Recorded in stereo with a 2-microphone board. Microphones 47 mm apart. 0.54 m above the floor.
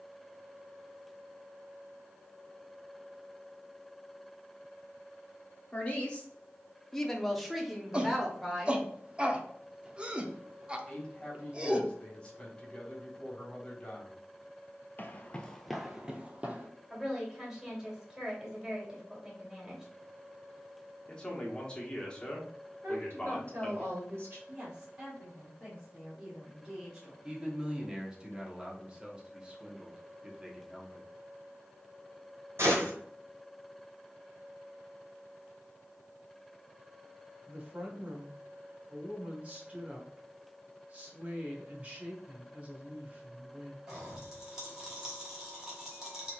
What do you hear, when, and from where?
5.7 s a woman speaking: 25° left (ahead or behind), 0.9 m; by 8.8 s 10° right (ahead or behind), 1.8 m
7.9 s a shout: 20° right (ahead or behind), 0.8 m
10.9 s a man speaking: 20° left (ahead or behind), 1.5 m
15.0 s footsteps: 40° left (ahead or behind), 0.7 m; by 16.7 s 35° right (ahead or behind), 1.1 m
16.9 s a woman speaking: 15° right (ahead or behind), 2.5 m
21.1 s a man speaking: 20° left (ahead or behind), 1.3 m
22.8 s a woman speaking: 55° right (ahead or behind), 2.5 m
24.5 s a woman speaking: 20° right (ahead or behind), 1.8 m
27.2 s a man speaking: 20° right (ahead or behind), 1.1 m
32.6 s a gunshot: 75° right (ahead or behind), 1.9 m
37.5 s a woman speaking: 30° right (ahead or behind), 1.6 m
43.9 s a pop: 15° right (ahead or behind), 2.5 m